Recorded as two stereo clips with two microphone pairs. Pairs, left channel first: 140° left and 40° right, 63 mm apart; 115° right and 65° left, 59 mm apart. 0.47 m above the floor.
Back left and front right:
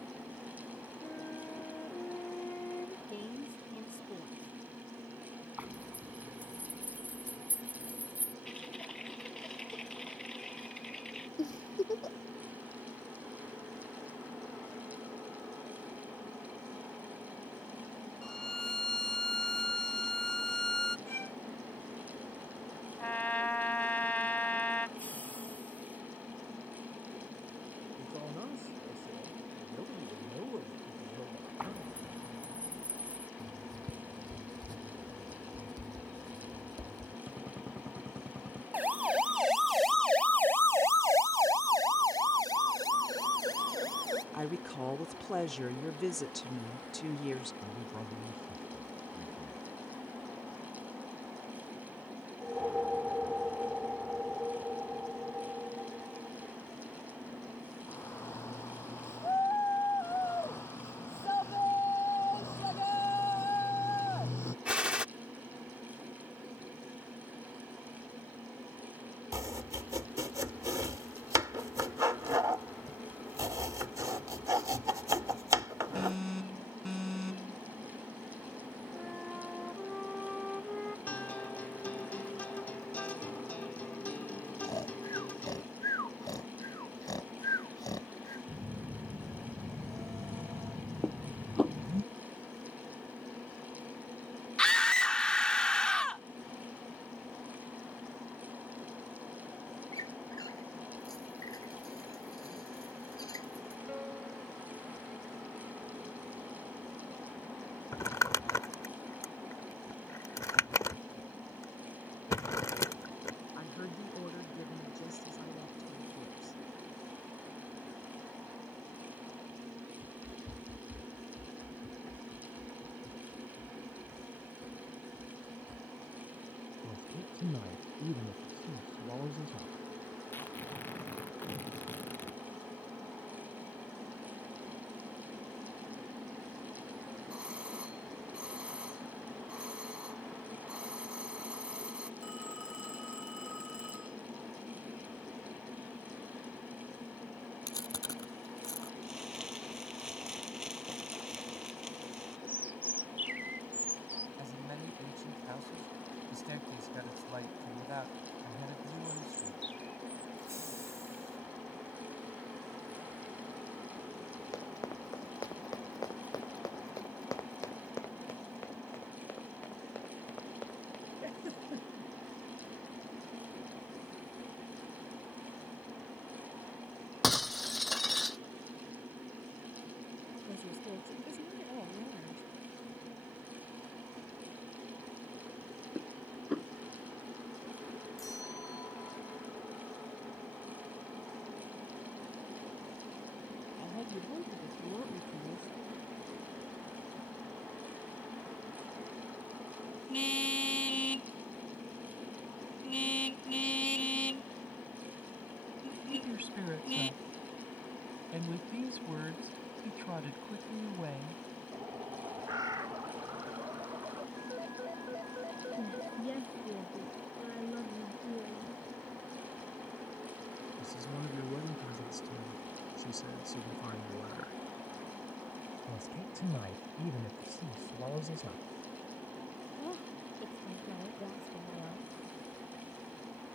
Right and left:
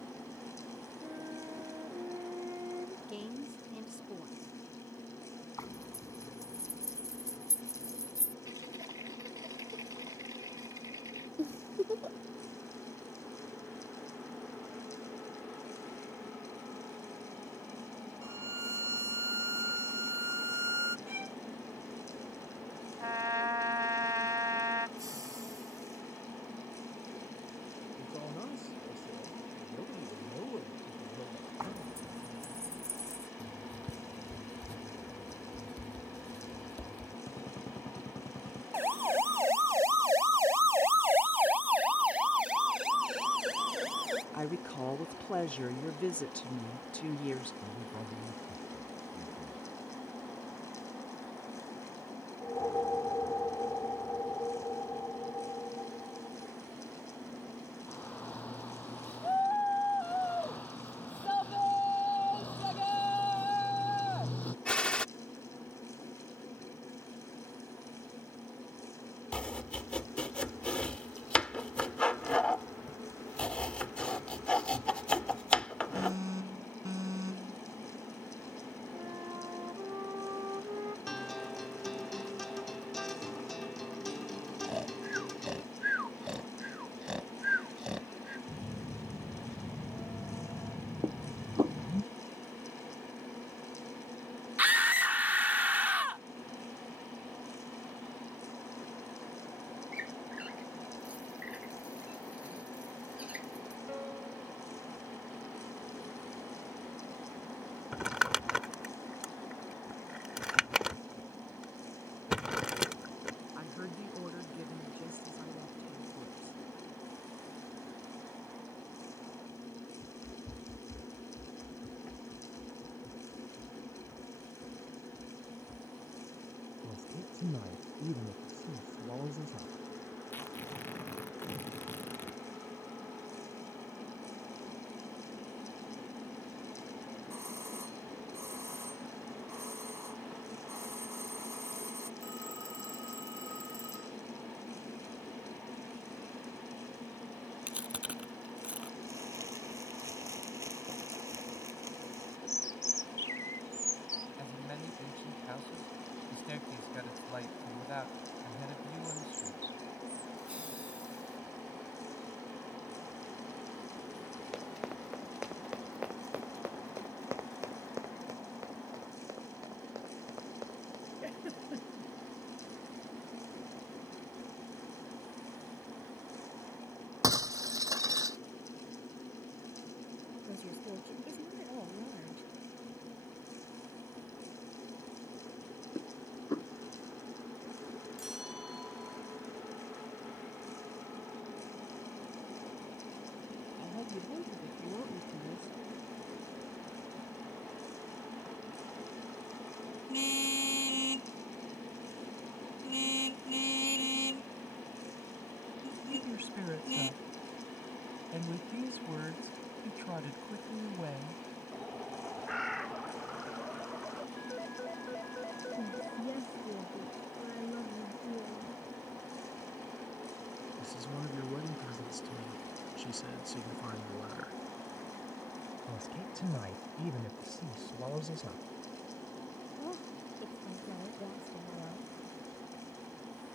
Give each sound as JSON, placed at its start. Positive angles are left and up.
{"t": 1.0, "sound": "a flute", "azimuth_deg": 90}
{"t": 3.1, "sound": "a woman speaking", "azimuth_deg": 130}
{"t": 5.6, "sound": "a zipper", "azimuth_deg": -105}
{"t": 8.4, "sound": "typing on a keyboard", "azimuth_deg": 55}
{"t": 11.4, "sound": "a giggle", "azimuth_deg": 125}
{"t": 18.2, "sound": "a violin", "azimuth_deg": 60}
{"t": 21.1, "sound": "a violin", "azimuth_deg": 105}
{"t": 23.0, "sound": "a trumpet", "azimuth_deg": 75}
{"t": 25.0, "sound": "laughter", "azimuth_deg": 75}
{"t": 28.0, "sound": "a man speaking", "azimuth_deg": -90}
{"t": 31.6, "sound": "a zipper", "azimuth_deg": 30}
{"t": 33.4, "sound": "writing", "azimuth_deg": -50}
{"t": 37.3, "sound": "a gunshot", "azimuth_deg": -120}
{"t": 38.7, "sound": "a siren", "azimuth_deg": 20}
{"t": 44.3, "sound": "a woman speaking", "azimuth_deg": -140}
{"t": 47.6, "sound": "a man speaking", "azimuth_deg": 40}
{"t": 52.4, "sound": "a whoosh", "azimuth_deg": -110}
{"t": 57.9, "sound": "a shout", "azimuth_deg": -175}
{"t": 64.7, "sound": "a gunshot", "azimuth_deg": -85}
{"t": 69.3, "sound": "chopping", "azimuth_deg": -50}
{"t": 76.0, "sound": "an alarm", "azimuth_deg": 50}
{"t": 78.9, "sound": "a flute", "azimuth_deg": 50}
{"t": 81.1, "sound": "a guitar", "azimuth_deg": 170}
{"t": 84.6, "sound": "snoring", "azimuth_deg": 145}
{"t": 88.5, "sound": "a phone buzzing", "azimuth_deg": -70}
{"t": 91.0, "sound": "dishes clattering", "azimuth_deg": 50}
{"t": 94.6, "sound": "a scream", "azimuth_deg": 80}
{"t": 99.9, "sound": "a squeak", "azimuth_deg": 135}
{"t": 103.9, "sound": "a piano", "azimuth_deg": 20}
{"t": 107.9, "sound": "crumpling", "azimuth_deg": 145}
{"t": 113.5, "sound": "a woman speaking", "azimuth_deg": 120}
{"t": 120.0, "sound": "running footsteps", "azimuth_deg": -150}
{"t": 126.8, "sound": "a man speaking", "azimuth_deg": 30}
{"t": 130.3, "sound": "tearing paper", "azimuth_deg": -165}
{"t": 137.3, "sound": "a doorbell", "azimuth_deg": 30}
{"t": 142.2, "sound": "a phone ringing", "azimuth_deg": 40}
{"t": 147.7, "sound": "chewing", "azimuth_deg": 135}
{"t": 149.0, "sound": "crumpling", "azimuth_deg": 40}
{"t": 152.5, "sound": "a bird", "azimuth_deg": -105}
{"t": 154.4, "sound": "a man speaking", "azimuth_deg": -50}
{"t": 159.0, "sound": "a bird", "azimuth_deg": 70}
{"t": 160.4, "sound": "laughter", "azimuth_deg": 0}
{"t": 164.5, "sound": "running footsteps", "azimuth_deg": 160}
{"t": 171.2, "sound": "a giggle", "azimuth_deg": 5}
{"t": 177.2, "sound": "breaking glass", "azimuth_deg": 50}
{"t": 180.5, "sound": "a woman speaking", "azimuth_deg": 10}
{"t": 185.9, "sound": "dishes clattering", "azimuth_deg": -125}
{"t": 188.2, "sound": "a bell", "azimuth_deg": 150}
{"t": 193.8, "sound": "a woman speaking", "azimuth_deg": -165}
{"t": 200.1, "sound": "a car horn", "azimuth_deg": -150}
{"t": 206.1, "sound": "a woman speaking", "azimuth_deg": 20}
{"t": 211.7, "sound": "a bird", "azimuth_deg": -25}
{"t": 214.4, "sound": "a phone ringing", "azimuth_deg": -55}
{"t": 215.8, "sound": "a woman speaking", "azimuth_deg": -155}
{"t": 220.8, "sound": "a man speaking", "azimuth_deg": 160}
{"t": 225.9, "sound": "a man speaking", "azimuth_deg": 170}
{"t": 229.8, "sound": "a woman speaking", "azimuth_deg": -160}